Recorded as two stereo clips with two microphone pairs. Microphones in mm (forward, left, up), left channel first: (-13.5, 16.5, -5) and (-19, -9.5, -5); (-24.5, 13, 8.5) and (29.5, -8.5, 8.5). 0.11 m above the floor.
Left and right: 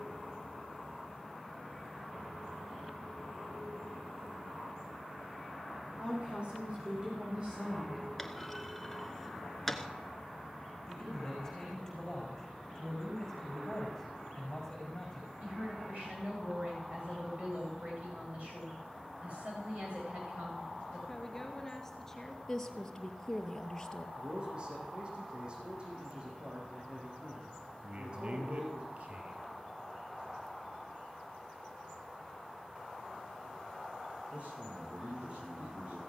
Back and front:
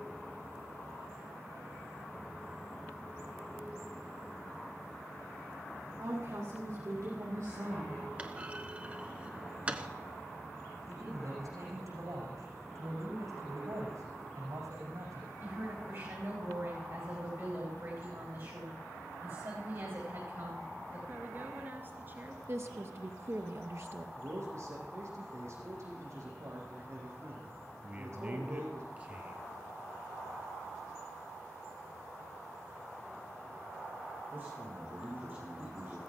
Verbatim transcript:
Our cousins building on the side. The evening came to the lodge, to a room with two doors, and Martha ignited. He heard a crescendo roaring as of a billow breaking on the shore, and suddenly as it had come, the Shall we go and ask the chair? This was to be clearly understood. Rows were set face to face, fourteen inches apart and heavy floors. We have named it King. This time, the interesting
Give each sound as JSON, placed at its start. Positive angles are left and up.
{"t": 6.0, "sound": "a woman speaking", "azimuth_deg": -60, "distance_m": 6.0}
{"t": 8.2, "sound": "a clunk", "azimuth_deg": 0, "distance_m": 0.9}
{"t": 10.9, "sound": "a man speaking", "azimuth_deg": -5, "distance_m": 6.5}
{"t": 15.4, "sound": "a woman speaking", "azimuth_deg": -60, "distance_m": 10.0}
{"t": 21.1, "sound": "a woman speaking", "azimuth_deg": 10, "distance_m": 2.0}
{"t": 22.5, "sound": "a woman speaking", "azimuth_deg": 0, "distance_m": 1.9}
{"t": 24.2, "sound": "a man speaking", "azimuth_deg": -55, "distance_m": 6.0}
{"t": 27.8, "sound": "a man speaking", "azimuth_deg": -80, "distance_m": 3.0}
{"t": 34.3, "sound": "a man speaking", "azimuth_deg": -70, "distance_m": 7.5}